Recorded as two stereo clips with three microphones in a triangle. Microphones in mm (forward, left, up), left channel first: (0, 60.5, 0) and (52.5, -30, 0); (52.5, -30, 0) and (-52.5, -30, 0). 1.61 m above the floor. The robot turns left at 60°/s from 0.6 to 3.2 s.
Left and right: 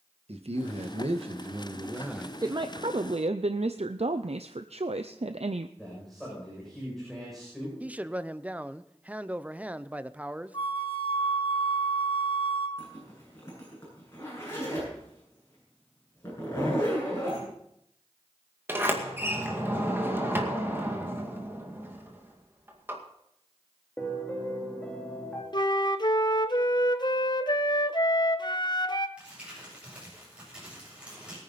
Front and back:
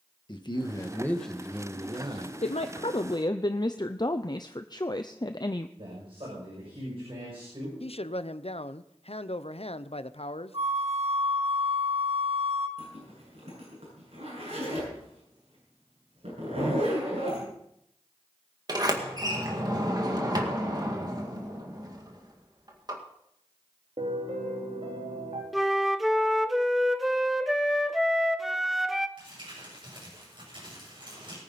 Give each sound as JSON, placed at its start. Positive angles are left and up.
{"t": 0.3, "sound": "a man speaking", "azimuth_deg": -45, "distance_m": 1.5}
{"t": 2.4, "sound": "a woman speaking", "azimuth_deg": -5, "distance_m": 0.5}
{"t": 5.8, "sound": "a man speaking", "azimuth_deg": -150, "distance_m": 7.0}
{"t": 7.8, "sound": "a man speaking", "azimuth_deg": 15, "distance_m": 0.6}
{"t": 10.5, "sound": "a flute", "azimuth_deg": 155, "distance_m": 2.0}
{"t": 12.8, "sound": "a zipper", "azimuth_deg": -175, "distance_m": 9.0}
{"t": 18.7, "sound": "a sliding door", "azimuth_deg": -130, "distance_m": 2.0}
{"t": 24.0, "sound": "a piano", "azimuth_deg": -165, "distance_m": 3.0}
{"t": 25.5, "sound": "a flute", "azimuth_deg": 90, "distance_m": 0.7}
{"t": 29.2, "sound": "crumpling", "azimuth_deg": -140, "distance_m": 7.5}